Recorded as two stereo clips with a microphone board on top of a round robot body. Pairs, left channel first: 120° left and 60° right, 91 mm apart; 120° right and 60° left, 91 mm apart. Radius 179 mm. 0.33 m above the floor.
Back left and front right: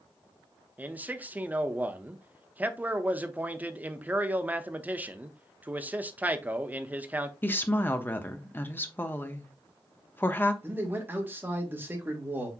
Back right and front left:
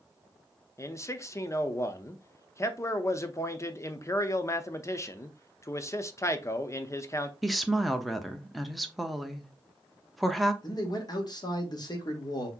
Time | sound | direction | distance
0.8 | a man speaking | 115° right | 0.9 m
7.4 | a woman speaking | 150° left | 0.9 m
10.6 | a man speaking | 120° right | 1.9 m